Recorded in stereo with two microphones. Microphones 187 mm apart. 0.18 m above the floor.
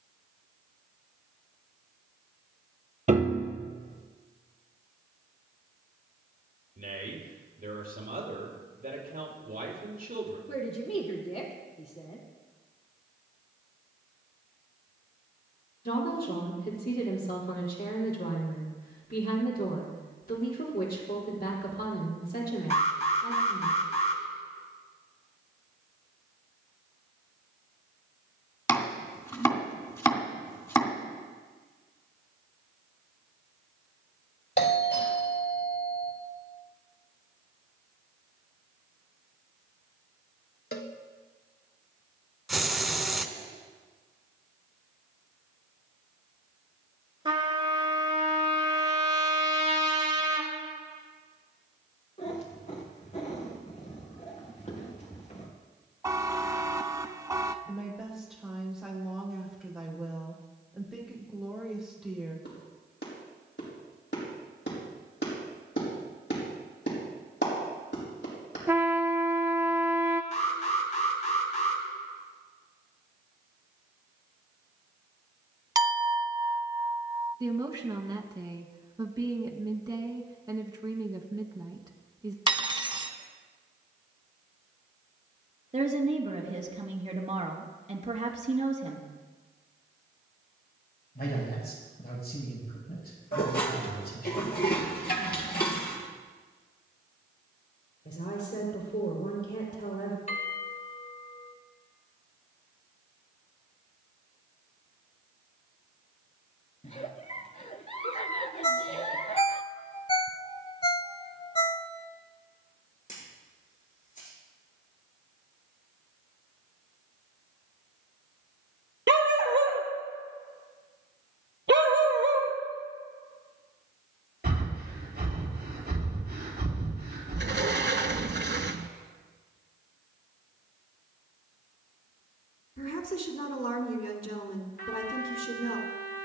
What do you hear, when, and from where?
3.1 s a piano: 40° right (ahead or behind), 1.5 m
6.8 s a man speaking: 50° right (ahead or behind), 4.5 m
10.5 s a woman speaking: 35° left (ahead or behind), 4.5 m
15.8 s a woman speaking: 55° left (ahead or behind), 4.5 m
22.7 s an alarm: 40° left (ahead or behind), 2.5 m
28.7 s chopping: 15° left (ahead or behind), 1.8 m
34.6 s a doorbell: 70° left (ahead or behind), 5.5 m
40.7 s a cowbell: 60° left (ahead or behind), 1.4 m
42.5 s a hiss: centre (ahead or behind), 1.1 m
47.2 s a trumpet: 25° right (ahead or behind), 3 m
52.2 s a cat meowing: 35° left (ahead or behind), 4.5 m
56.0 s a buzzer: 20° right (ahead or behind), 0.6 m
57.6 s a woman speaking: centre (ahead or behind), 5 m
62.5 s a clap: 70° left (ahead or behind), 4.5 m
68.7 s a trumpet: 10° right (ahead or behind), 1.1 m
70.3 s an alarm: 45° left (ahead or behind), 2.5 m
75.8 s a clink: 20° right (ahead or behind), 0.9 m
77.4 s a woman speaking: 20° right (ahead or behind), 1.8 m
82.5 s cutlery clinking: 25° right (ahead or behind), 0.9 m
85.7 s a woman speaking: 35° right (ahead or behind), 2.5 m
91.2 s a man speaking: 60° left (ahead or behind), 6.5 m
93.3 s dishes clattering: 60° left (ahead or behind), 2 m
98.0 s a woman speaking: 70° left (ahead or behind), 4.5 m
100.3 s a bell: 40° left (ahead or behind), 2 m
106.8 s a giggle: 40° left (ahead or behind), 0.7 m
108.6 s a ringtone: 30° left (ahead or behind), 0.6 m
113.1 s a camera shutter: 45° left (ahead or behind), 6.5 m
119.1 s a dog barking: 75° right (ahead or behind), 1.7 m
124.4 s breathing: 55° right (ahead or behind), 3.5 m
127.4 s a sliding door: 65° right (ahead or behind), 0.6 m
132.8 s a woman speaking: 50° left (ahead or behind), 2.5 m
134.8 s a trumpet: 50° left (ahead or behind), 3 m